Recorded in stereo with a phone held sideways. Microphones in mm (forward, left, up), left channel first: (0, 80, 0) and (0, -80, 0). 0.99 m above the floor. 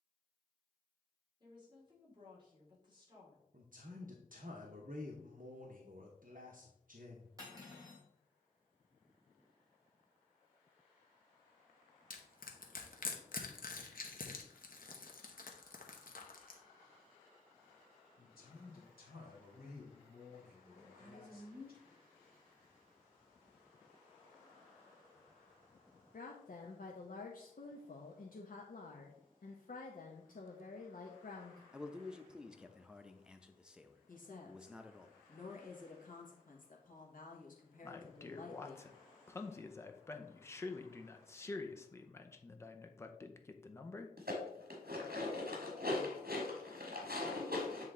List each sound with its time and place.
1.4 s a woman speaking: 30° right (ahead or behind), 3 m
3.5 s a man speaking: 65° right (ahead or behind), 0.7 m
7.4 s cutlery clinking: 25° right (ahead or behind), 3 m
12.1 s crushing: 70° left (ahead or behind), 0.9 m
18.2 s a man speaking: 70° left (ahead or behind), 2.5 m
20.7 s a woman speaking: 55° right (ahead or behind), 3 m
26.1 s a woman speaking: 65° left (ahead or behind), 0.8 m
31.7 s a man speaking: 5° right (ahead or behind), 0.6 m
34.1 s a woman speaking: 60° left (ahead or behind), 1.4 m
37.8 s a man speaking: 15° left (ahead or behind), 0.6 m
44.2 s dishes clattering: 80° right, 1.4 m